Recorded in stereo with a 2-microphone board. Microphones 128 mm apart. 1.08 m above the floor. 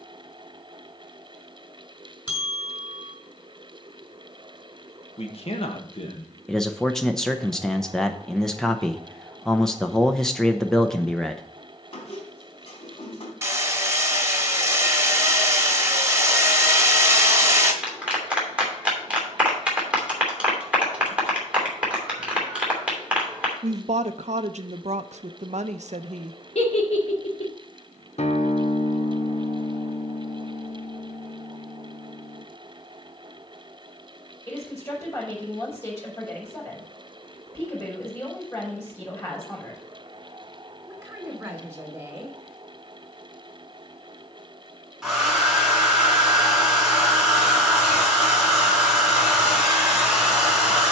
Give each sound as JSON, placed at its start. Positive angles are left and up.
{"t": 2.3, "sound": "a bell", "side_deg": -15, "distance_m": 4.0}
{"t": 5.2, "sound": "a man speaking", "side_deg": 50, "distance_m": 1.4}
{"t": 6.5, "sound": "a man speaking", "side_deg": 5, "distance_m": 0.6}
{"t": 11.9, "sound": "a squeak", "side_deg": 50, "distance_m": 3.5}
{"t": 13.4, "sound": "hammering", "side_deg": -20, "distance_m": 1.3}
{"t": 17.8, "sound": "a clap", "side_deg": -10, "distance_m": 2.5}
{"t": 23.6, "sound": "a woman speaking", "side_deg": -60, "distance_m": 0.5}
{"t": 26.6, "sound": "a giggle", "side_deg": 55, "distance_m": 2.0}
{"t": 28.2, "sound": "a guitar", "side_deg": 55, "distance_m": 0.8}
{"t": 34.5, "sound": "a woman speaking", "side_deg": 20, "distance_m": 4.5}
{"t": 40.9, "sound": "a woman speaking", "side_deg": -15, "distance_m": 2.5}
{"t": 45.0, "sound": "a hair dryer", "side_deg": -5, "distance_m": 3.0}